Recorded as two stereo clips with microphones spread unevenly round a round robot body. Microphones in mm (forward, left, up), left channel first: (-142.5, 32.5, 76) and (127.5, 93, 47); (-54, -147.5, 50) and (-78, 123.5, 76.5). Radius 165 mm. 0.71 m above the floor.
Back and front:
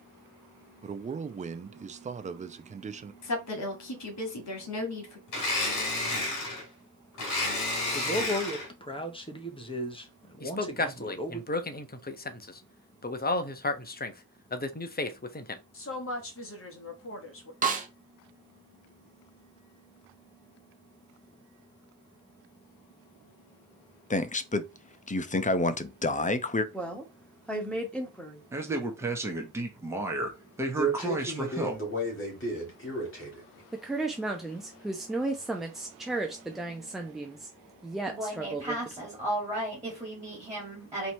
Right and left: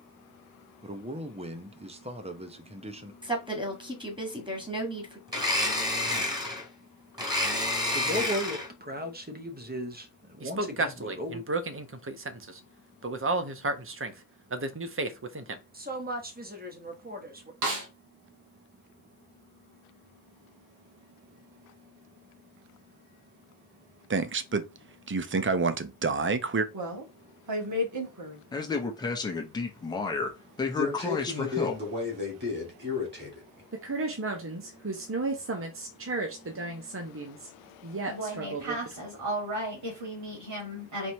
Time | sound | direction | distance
0.8 | a man speaking | 35° left | 0.6 m
3.2 | a woman speaking | 170° left | 1.8 m
5.3 | a blender | 170° left | 1.6 m
7.9 | a man speaking | 125° left | 1.0 m
10.4 | a man speaking | 135° left | 0.8 m
15.7 | a woman speaking | 155° left | 1.1 m
17.6 | a snare drum | 75° left | 1.1 m
24.1 | a man speaking | 130° left | 0.6 m
26.7 | a woman speaking | 105° left | 1.6 m
28.5 | a man speaking | 45° right | 1.0 m
30.8 | a man speaking | 150° left | 3 m
33.7 | a woman speaking | 95° left | 0.7 m
38.1 | a woman speaking | 90° left | 2 m